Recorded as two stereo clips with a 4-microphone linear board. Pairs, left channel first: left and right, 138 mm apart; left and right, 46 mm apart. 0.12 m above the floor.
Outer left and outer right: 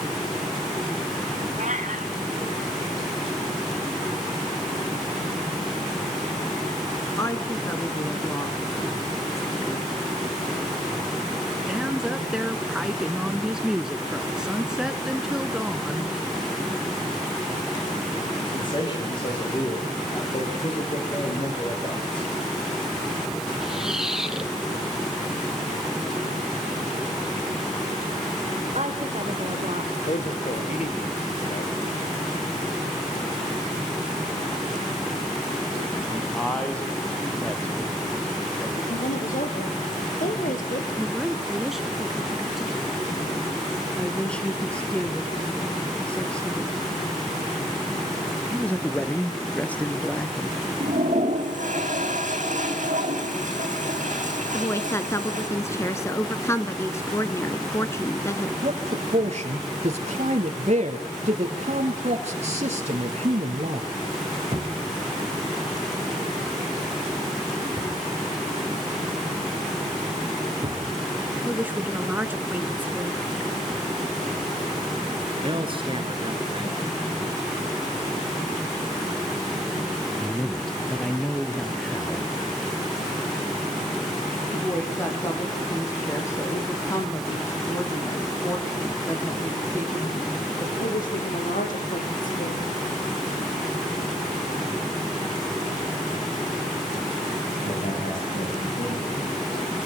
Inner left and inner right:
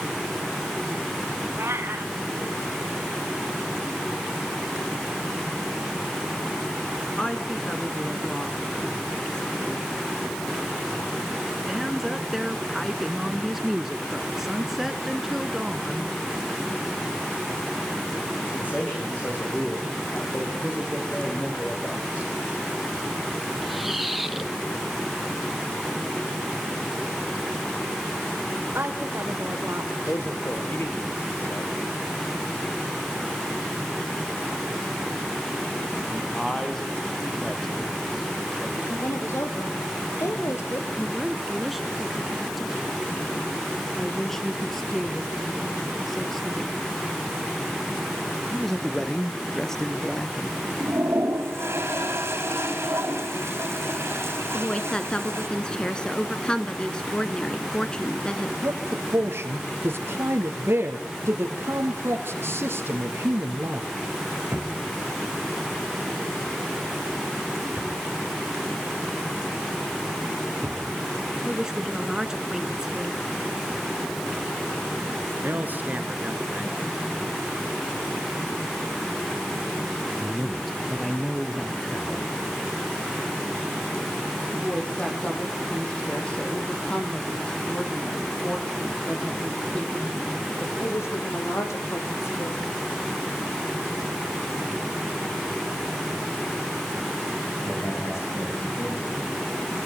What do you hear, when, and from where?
1.6 s a cat meowing: 60° right (ahead or behind), 2.5 m
7.2 s a woman speaking: 20° left (ahead or behind), 1.4 m
11.7 s a woman speaking: 5° right (ahead or behind), 1.1 m
18.5 s a man speaking: 35° left (ahead or behind), 9 m
23.6 s a squeak: 5° right (ahead or behind), 1.6 m
28.8 s a woman speaking: 55° right (ahead or behind), 4 m
30.1 s a man speaking: 55° left (ahead or behind), 2 m
36.1 s a man speaking: 10° left (ahead or behind), 4 m
38.9 s a woman speaking: 70° left (ahead or behind), 4 m
41.0 s a woman speaking: centre (ahead or behind), 1.3 m
44.0 s a woman speaking: 5° left (ahead or behind), 2.5 m
48.5 s a man speaking: 10° left (ahead or behind), 1.4 m
50.8 s a toilet flushing: 65° right (ahead or behind), 3.5 m
54.5 s a woman speaking: 20° left (ahead or behind), 1.1 m
58.6 s a man speaking: 50° right (ahead or behind), 3 m
64.5 s a thud: 35° right (ahead or behind), 6 m
71.4 s a woman speaking: 15° right (ahead or behind), 1.4 m
75.4 s a man speaking: 40° right (ahead or behind), 1.8 m
80.2 s a man speaking: 5° left (ahead or behind), 1.9 m
84.5 s a woman speaking: 20° left (ahead or behind), 4.5 m
90.8 s a woman speaking: 75° left (ahead or behind), 5.5 m
97.6 s a man speaking: 75° left (ahead or behind), 9.5 m